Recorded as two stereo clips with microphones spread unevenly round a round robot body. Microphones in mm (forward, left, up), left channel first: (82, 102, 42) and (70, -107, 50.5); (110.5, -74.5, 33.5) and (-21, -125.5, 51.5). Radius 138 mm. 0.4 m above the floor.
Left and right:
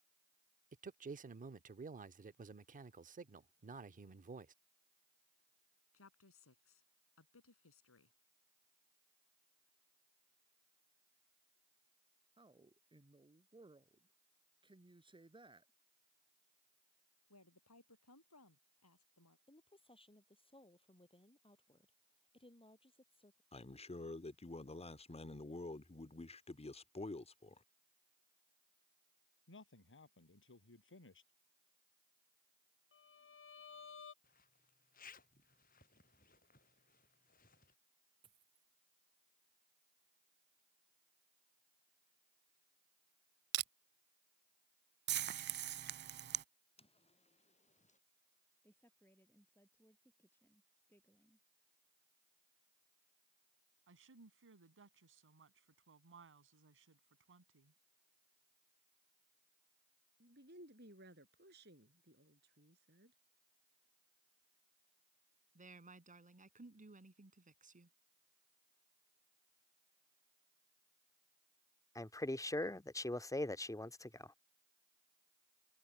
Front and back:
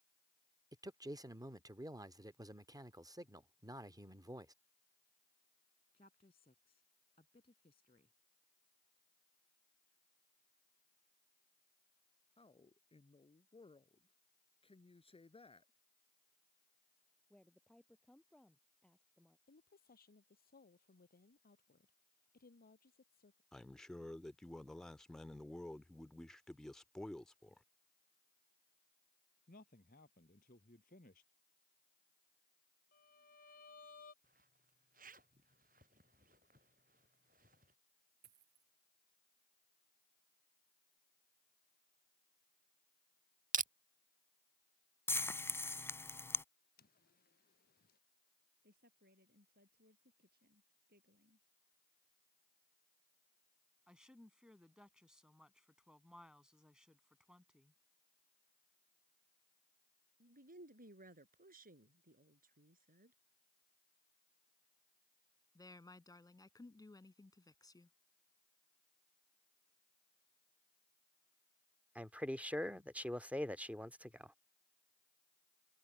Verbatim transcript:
It took Jason a moment to realize that it was a mechanical signal, not a human voice. Chapter six. A Bit of History. How in the world can you say that? Where did the piper come from? Asked the monk. In the procession of the soul from within outward, it enlarges its circle. I'm sure that you are the last man in the world who would wish to be a spoil sport. Nothing happened until he had finished. They separated and fled towards the kitchen, giggling. I shouldn't fear the Duchess so much for twelve miles as I should for twenty. You begin to be rather pushing, the old tree said. There, my darling, I couldn't do anything to vex you. I'm pretty sure that she will say that she wants to go.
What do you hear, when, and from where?
0.7 s a man speaking: 100° right
5.9 s a woman speaking: 80° left
12.4 s a man speaking: 25° right
17.3 s a woman speaking: 110° left
19.5 s a woman speaking: 20° left
23.5 s a man speaking: 90° left
29.5 s a man speaking: 65° left
32.9 s a violin: 65° left
34.2 s a zipper: 145° left
38.2 s a dropped coin: 165° right
43.5 s crushing: 130° right
45.1 s frying: 55° right
46.8 s footsteps: 25° left; by 48.0 s 30° left
48.6 s a woman speaking: 170° left
53.9 s a woman speaking: 75° right
60.2 s a woman speaking: 145° right
65.5 s a woman speaking: 40° right
72.0 s a man speaking: 115° left